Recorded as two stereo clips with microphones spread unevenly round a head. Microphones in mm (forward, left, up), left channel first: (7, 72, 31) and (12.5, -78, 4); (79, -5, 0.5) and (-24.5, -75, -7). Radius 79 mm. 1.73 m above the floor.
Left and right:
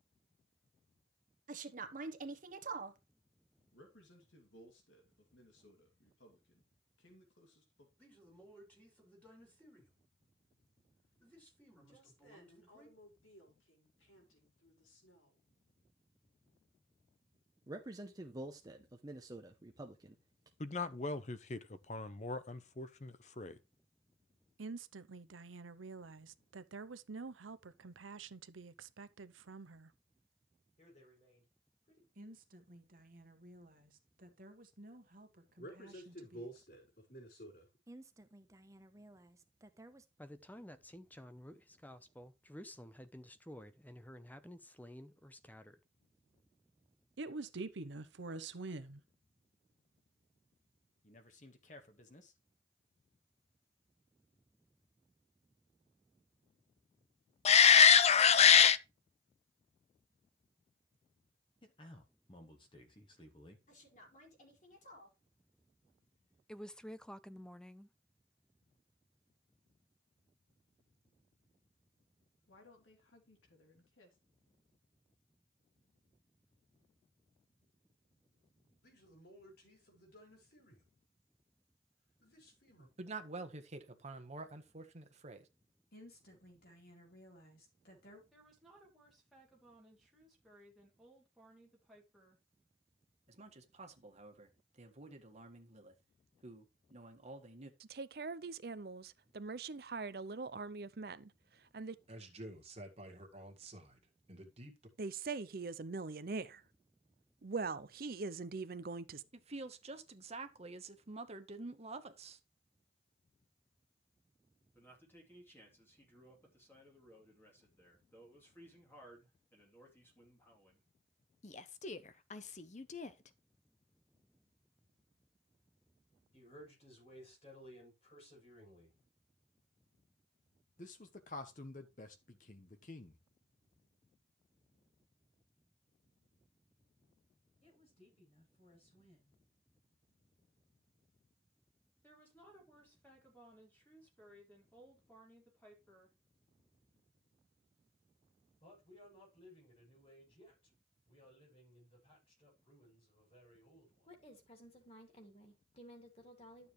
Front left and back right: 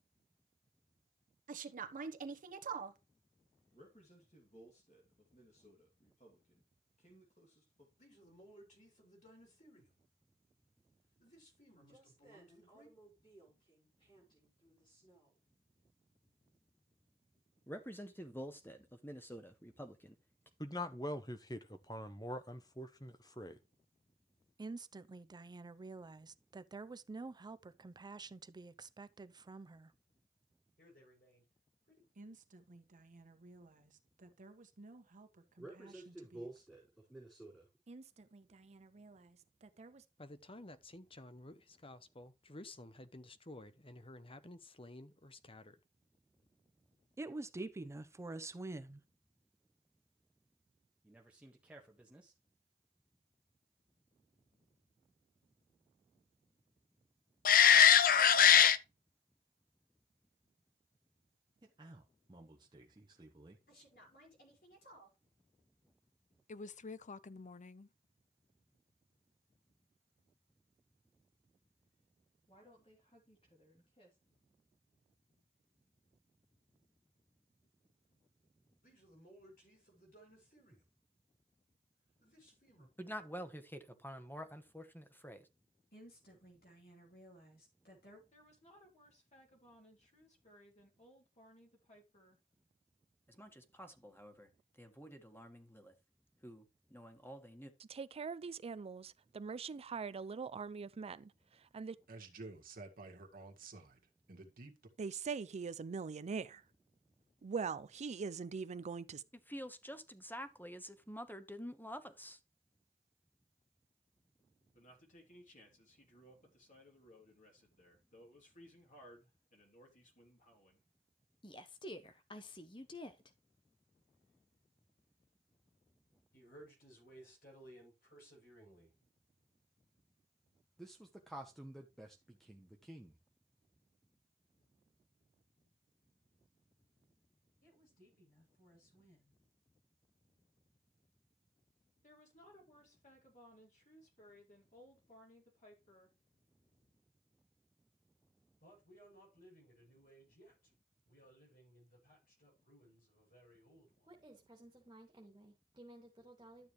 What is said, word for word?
I should not mind anything at all. Representative Volstead of Minnesota, Republican, came the closest vote. These are the molar teeth of the Dinotherium. This femur must Just have belonged then, to an automobile came panting through the snow. Representative Volstead of Minnesota, Republican, could not well have hit upon a more unfortunate fray. Instantly, Diana realized that there was no help or compassion to be expected from her. Here they remained. Instantly, Diana realized that there was no help or compassion to be... Representative Volstead of Minnesota. Instantly, Diana realized that there was... By the time that Saint John wrote his gospel, Jerusalem had been destroyed and her inhabitants slain or scattered. It was deep enough for a swim. You never seemed to care for business. Get out, mumbled Stacy sleepily. I should not mind anything at all. It was three o'clock in the morning. Why don't they hug each other and kiss? These are the molar teeth of the Dinotherium. This femur could not well have hit upon a more unfortunate phrase. Instantly, Diana realized that there there was not a worse vagabond in Shrewsbury than old Barney the Piper. As much as possible, however, they avoided alarming Lilith, who, knowing all they knew... To take care of these animals, the merchant hired a little army of men, and the... As Jo sat by her aunt's side, in a deep... They say he is a millionaire. Well, he isn't even going to... It feels just exactly as if Mother didn't love us. But not to take any chances, he drew up at the side of the road and rested there, though it was freezing hard and a northeast wind howling. Yes, dear, I see you did. He urged his way steadily and perseveringly. This was the costume that best became the king. It was deep enough for a swim. There was not a worse vagabond in Shrewsbury than old Barney the Piper. But we are not living in a new age yet. We are living in the patched-up ruins of a very old one. What is presence of mind, anyway? Demanded little Dolly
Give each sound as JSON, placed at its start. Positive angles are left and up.
{"t": 1.5, "sound": "a woman speaking", "azimuth_deg": -130, "distance_m": 1.2}
{"t": 3.7, "sound": "a man speaking", "azimuth_deg": 85, "distance_m": 2.5}
{"t": 8.0, "sound": "a man speaking", "azimuth_deg": 10, "distance_m": 6.0}
{"t": 11.9, "sound": "a woman speaking", "azimuth_deg": 95, "distance_m": 4.5}
{"t": 17.7, "sound": "a man speaking", "azimuth_deg": -20, "distance_m": 0.7}
{"t": 20.6, "sound": "a man speaking", "azimuth_deg": 85, "distance_m": 0.7}
{"t": 24.6, "sound": "a woman speaking", "azimuth_deg": -90, "distance_m": 0.7}
{"t": 30.8, "sound": "a man speaking", "azimuth_deg": 45, "distance_m": 7.5}
{"t": 32.1, "sound": "a woman speaking", "azimuth_deg": -130, "distance_m": 1.6}
{"t": 35.6, "sound": "a man speaking", "azimuth_deg": 125, "distance_m": 5.0}
{"t": 37.9, "sound": "a woman speaking", "azimuth_deg": -165, "distance_m": 0.9}
{"t": 40.2, "sound": "a man speaking", "azimuth_deg": 25, "distance_m": 0.7}
{"t": 47.2, "sound": "a woman speaking", "azimuth_deg": -75, "distance_m": 0.9}
{"t": 51.0, "sound": "a man speaking", "azimuth_deg": 130, "distance_m": 1.5}
{"t": 57.5, "sound": "a shout", "azimuth_deg": 45, "distance_m": 0.6}
{"t": 61.6, "sound": "a man speaking", "azimuth_deg": 150, "distance_m": 1.1}
{"t": 63.7, "sound": "a woman speaking", "azimuth_deg": 50, "distance_m": 5.5}
{"t": 66.5, "sound": "a woman speaking", "azimuth_deg": 5, "distance_m": 0.5}
{"t": 72.5, "sound": "a woman speaking", "azimuth_deg": 95, "distance_m": 3.5}
{"t": 78.8, "sound": "a man speaking", "azimuth_deg": 75, "distance_m": 5.0}
{"t": 83.0, "sound": "a man speaking", "azimuth_deg": -40, "distance_m": 1.3}
{"t": 85.9, "sound": "a woman speaking", "azimuth_deg": 65, "distance_m": 4.0}
{"t": 88.3, "sound": "a woman speaking", "azimuth_deg": 0, "distance_m": 2.5}
{"t": 93.3, "sound": "a man speaking", "azimuth_deg": -40, "distance_m": 1.8}
{"t": 97.8, "sound": "a woman speaking", "azimuth_deg": -115, "distance_m": 0.6}
{"t": 102.1, "sound": "a man speaking", "azimuth_deg": -145, "distance_m": 1.9}
{"t": 105.0, "sound": "a woman speaking", "azimuth_deg": -125, "distance_m": 0.6}
{"t": 109.3, "sound": "a woman speaking", "azimuth_deg": -35, "distance_m": 1.1}
{"t": 114.8, "sound": "a man speaking", "azimuth_deg": 15, "distance_m": 3.0}
{"t": 121.4, "sound": "a woman speaking", "azimuth_deg": 80, "distance_m": 0.7}
{"t": 126.3, "sound": "a man speaking", "azimuth_deg": 40, "distance_m": 8.5}
{"t": 130.8, "sound": "a man speaking", "azimuth_deg": 120, "distance_m": 0.9}
{"t": 137.6, "sound": "a woman speaking", "azimuth_deg": 40, "distance_m": 10.0}
{"t": 142.0, "sound": "a woman speaking", "azimuth_deg": 15, "distance_m": 4.5}
{"t": 148.6, "sound": "a man speaking", "azimuth_deg": 35, "distance_m": 8.0}
{"t": 154.1, "sound": "a woman speaking", "azimuth_deg": 145, "distance_m": 2.5}